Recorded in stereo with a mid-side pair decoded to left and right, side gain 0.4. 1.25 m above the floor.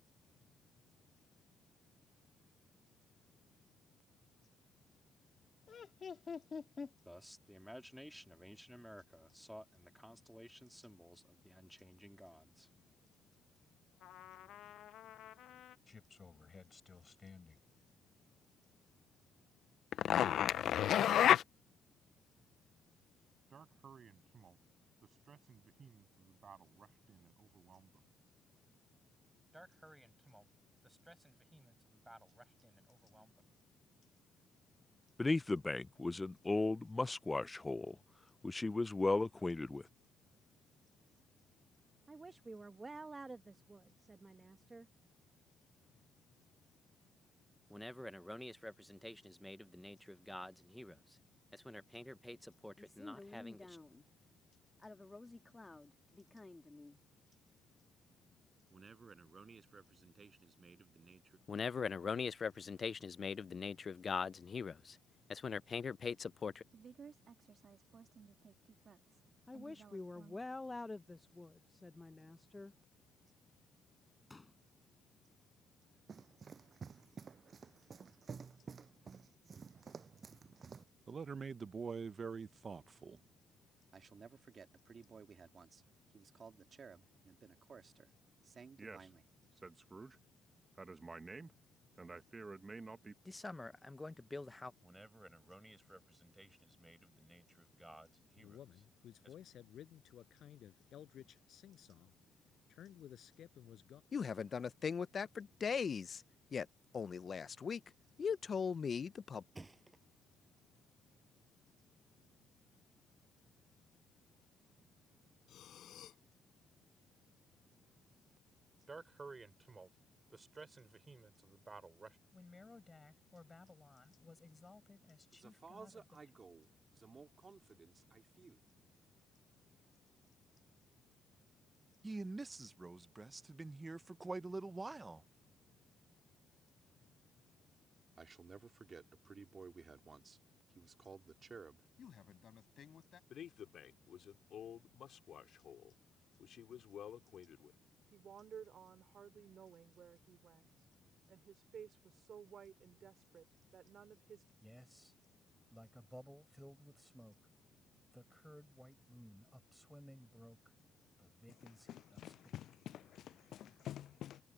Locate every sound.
5.7 s laughter: 50° left; by 7.0 s 25° left
7.0 s a man speaking: 10° right
14.0 s a trumpet: 70° left
15.9 s a man speaking: 30° left
19.9 s a zipper: 65° left
23.5 s a man speaking: 55° right
29.5 s a man speaking: 15° right
35.2 s a man speaking: 10° left
42.1 s a woman speaking: 30° right
47.7 s a man speaking: 5° right
52.8 s a woman speaking: 10° left
58.7 s a man speaking: 45° right
61.5 s a man speaking: 35° left
66.7 s a woman speaking: 55° right
69.5 s a woman speaking: 10° left
74.3 s a pop: 15° left
76.1 s running footsteps: 50° right
81.1 s a man speaking: 50° right
83.9 s a man speaking: 50° right
88.8 s a man speaking: 35° right
93.2 s a man speaking: 10° left
94.8 s a man speaking: 15° right
98.4 s a man speaking: 65° left
104.1 s a man speaking: 40° left
109.5 s a thud: 25° right
115.5 s breathing: 65° left
118.9 s a man speaking: 35° right
122.3 s a woman speaking: 15° left
125.3 s a man speaking: 40° right
132.0 s a man speaking: 30° right
138.2 s a man speaking: 45° right
142.0 s a man speaking: 50° left
143.3 s a man speaking: 60° left
148.1 s a woman speaking: 60° right
154.6 s a man speaking: 10° right
161.5 s running footsteps: 65° left